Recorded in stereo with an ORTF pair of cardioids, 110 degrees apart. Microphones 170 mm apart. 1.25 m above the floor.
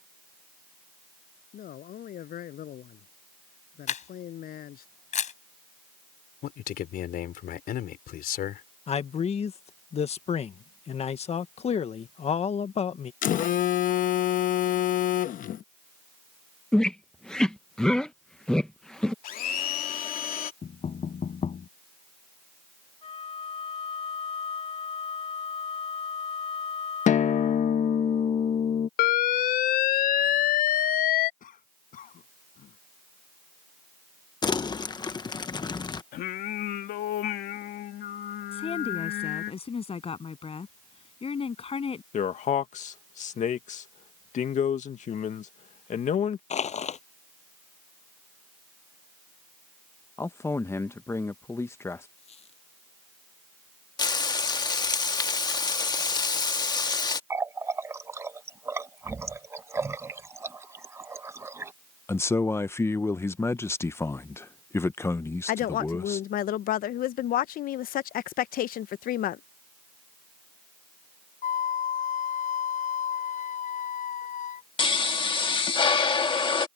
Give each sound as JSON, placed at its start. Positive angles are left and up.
{"t": 1.5, "sound": "a man speaking", "azimuth_deg": 60}
{"t": 3.9, "sound": "a camera shutter", "azimuth_deg": 45}
{"t": 6.4, "sound": "a man speaking", "azimuth_deg": 65}
{"t": 8.9, "sound": "a man speaking", "azimuth_deg": 40}
{"t": 13.2, "sound": "a phone buzzing", "azimuth_deg": 55}
{"t": 16.7, "sound": "a squeak", "azimuth_deg": 5}
{"t": 19.2, "sound": "a blender", "azimuth_deg": 60}
{"t": 20.6, "sound": "knocking", "azimuth_deg": 40}
{"t": 23.0, "sound": "a flute", "azimuth_deg": 35}
{"t": 27.1, "sound": "a guitar", "azimuth_deg": 45}
{"t": 29.0, "sound": "an alarm", "azimuth_deg": 60}
{"t": 31.4, "sound": "a cough", "azimuth_deg": 55}
{"t": 34.4, "sound": "crumpling", "azimuth_deg": 25}
{"t": 36.1, "sound": "singing", "azimuth_deg": 70}
{"t": 38.5, "sound": "a woman speaking", "azimuth_deg": 35}
{"t": 42.1, "sound": "a man speaking", "azimuth_deg": 50}
{"t": 46.5, "sound": "crushing", "azimuth_deg": 45}
{"t": 50.2, "sound": "a man speaking", "azimuth_deg": 15}
{"t": 52.2, "sound": "a squeak", "azimuth_deg": 40}
{"t": 54.0, "sound": "frying", "azimuth_deg": 25}
{"t": 57.3, "sound": "a running tap", "azimuth_deg": -15}
{"t": 62.1, "sound": "a man speaking", "azimuth_deg": 15}
{"t": 65.5, "sound": "a woman speaking", "azimuth_deg": 60}
{"t": 71.4, "sound": "a flute", "azimuth_deg": 50}
{"t": 74.8, "sound": "a pop", "azimuth_deg": 30}